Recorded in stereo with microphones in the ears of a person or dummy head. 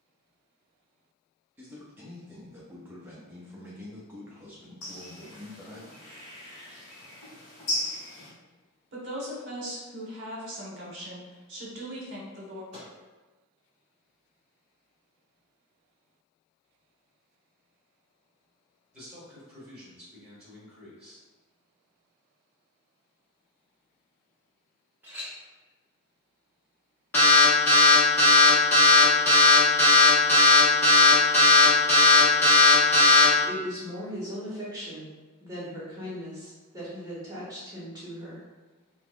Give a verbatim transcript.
Is there anything that would prevent me from making a good husband to a woman that I love? But those of us who have some gumption should duly thank the Lord. The stock of provisions began to increase. It was more his own affection than her kindness that had attached him to her.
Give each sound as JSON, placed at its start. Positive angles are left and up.
{"t": 1.6, "sound": "a man speaking", "side_deg": -5, "distance_m": 0.6}
{"t": 4.8, "sound": "a bird", "side_deg": 45, "distance_m": 0.9}
{"t": 8.9, "sound": "a woman speaking", "side_deg": -55, "distance_m": 0.9}
{"t": 12.7, "sound": "a microwave", "side_deg": -35, "distance_m": 1.7}
{"t": 18.9, "sound": "a man speaking", "side_deg": -5, "distance_m": 1.2}
{"t": 25.0, "sound": "a clink", "side_deg": -15, "distance_m": 0.6}
{"t": 27.1, "sound": "an alarm", "side_deg": 10, "distance_m": 1.0}
{"t": 33.4, "sound": "a woman speaking", "side_deg": -20, "distance_m": 0.9}